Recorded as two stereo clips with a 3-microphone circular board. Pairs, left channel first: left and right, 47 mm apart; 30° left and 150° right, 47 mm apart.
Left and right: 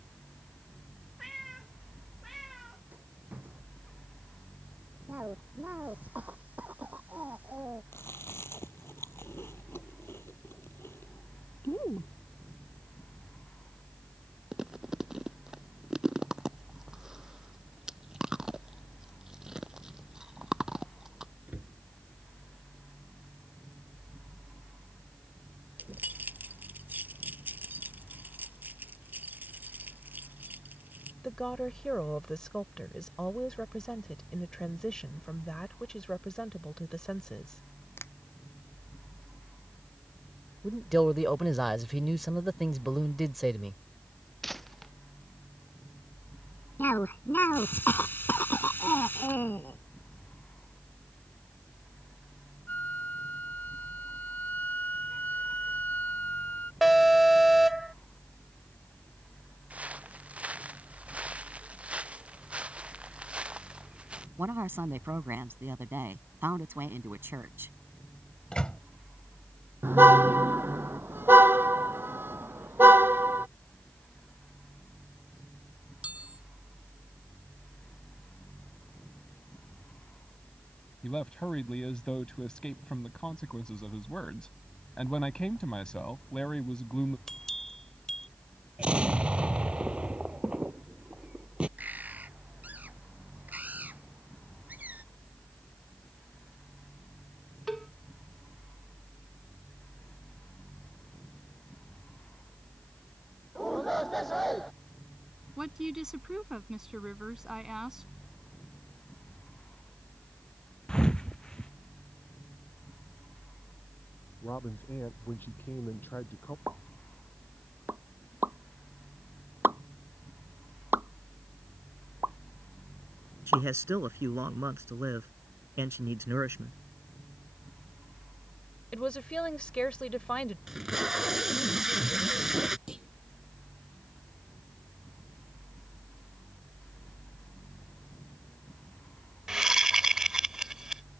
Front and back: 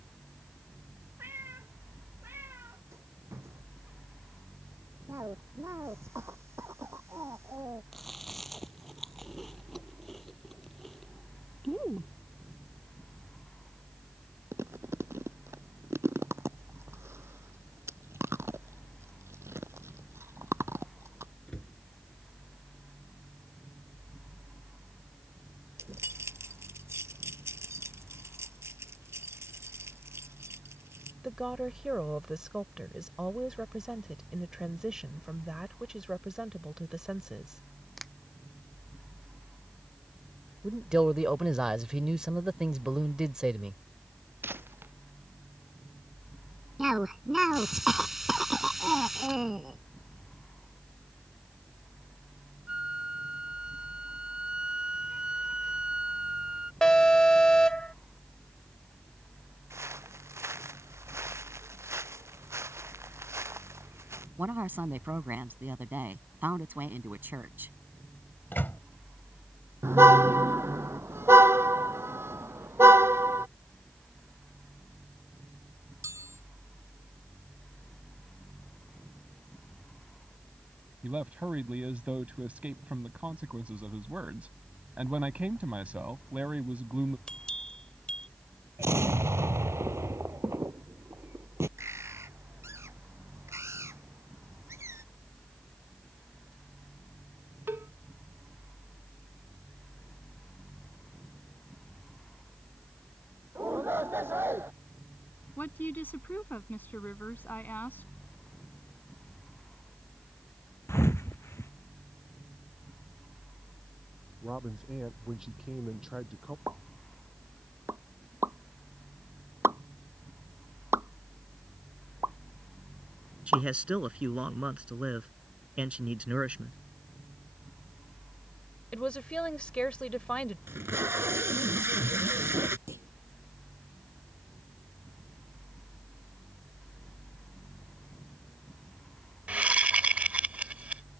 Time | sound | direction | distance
1.2 | a cat meowing | straight behind | ?
2.9 | a rattle | 140° right | ?
5.1 | a cough | 145° right | ?
7.9 | chewing | 115° left | ?
14.5 | chewing | 165° right | ?
21.5 | a cupboard door | 35° right | ?
25.8 | keys jangling | 135° right | ?
31.2 | a woman speaking | 150° left | ?
38.0 | a finger snap | 120° left | ?
40.6 | a man speaking | straight behind | ?
44.4 | crumpling | 175° left | ?
46.8 | a cough | 125° left | ?
52.7 | a flute | 140° left | ?
56.8 | an alarm | 10° right | ?
59.7 | footsteps | 150° right | ?
64.4 | a woman speaking | 115° right | ?
68.5 | a microwave | 30° left | ?
69.8 | a car horn | 125° right | ?
76.0 | a chime | 155° right | ?
81.0 | a man speaking | 160° left | ?
87.3 | a bell | 35° left | ?
88.8 | an explosion | 155° right | ?
91.8 | a bird | 145° right | ?
97.7 | a cowbell | 175° left | ?
103.5 | a shout | 175° left | ?
105.6 | a woman speaking | 10° right | ?
110.9 | a thud | 20° left | ?
114.4 | a man speaking | 135° left | ?
116.7 | a pop | 130° right | ?
123.5 | a man speaking | 85° right | ?
128.9 | a woman speaking | 55° left | ?
130.7 | tape being pulled | 170° right | ?
132.9 | a clunk | 165° right | ?
139.5 | a whoosh | 155° right | ?